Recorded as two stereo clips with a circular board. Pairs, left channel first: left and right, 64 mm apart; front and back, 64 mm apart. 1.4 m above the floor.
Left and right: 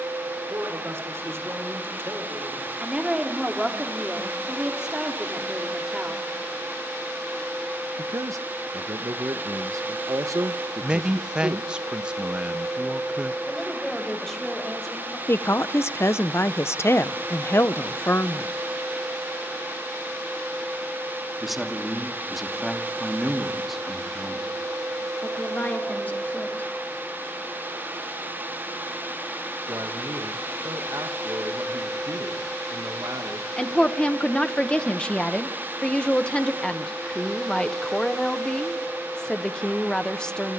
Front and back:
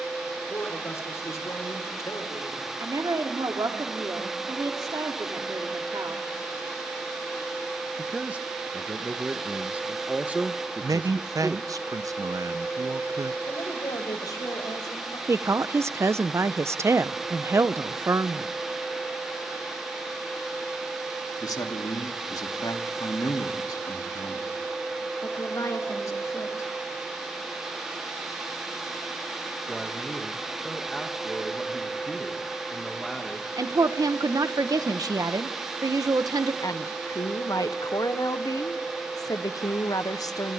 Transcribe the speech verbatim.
I never ate a more welcome meal, and we had tried different food in Macau. Because I don't know where it ends, and also many thanks, Prince Moran, for your courtesy. He caught his cousin by his tail and held him firmly. This, I believe, is a fact by millions in the county. Like Leviathan's afloat. While Neil told Alfred what he was doing in the latter. And poor Pam could not forget him, she added, her usual attendant. And who might Coronel be? Said the king rather sternly.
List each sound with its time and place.
0.5 s a man speaking: 40° right, 4 m
2.8 s a woman speaking: 165° right, 3 m
8.0 s a man speaking: 115° right, 0.8 m
10.8 s a man speaking: 165° right, 0.5 m
13.5 s a woman speaking: 5° left, 5.5 m
15.3 s a woman speaking: 135° left, 0.6 m
21.4 s a man speaking: straight ahead, 2.5 m
25.2 s a woman speaking: 25° left, 3 m
29.7 s a man speaking: 90° right, 2 m
33.6 s a woman speaking: 165° left, 1.0 m
36.6 s a woman speaking: 15° left, 0.9 m